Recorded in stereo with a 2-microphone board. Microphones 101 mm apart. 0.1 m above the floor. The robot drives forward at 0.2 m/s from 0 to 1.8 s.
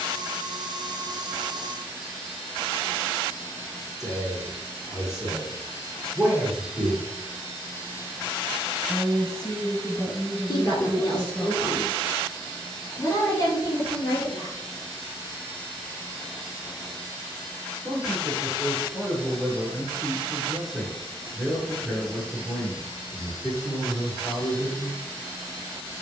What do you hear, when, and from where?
4.0 s a man speaking: 5° right (ahead or behind), 1.4 m
8.9 s a woman speaking: 40° left (ahead or behind), 1.7 m
10.5 s a woman speaking: 45° left (ahead or behind), 1.6 m
13.0 s a woman speaking: 40° left (ahead or behind), 1.7 m
17.8 s a man speaking: 5° left (ahead or behind), 1.4 m
23.1 s a man speaking: 30° left (ahead or behind), 1.4 m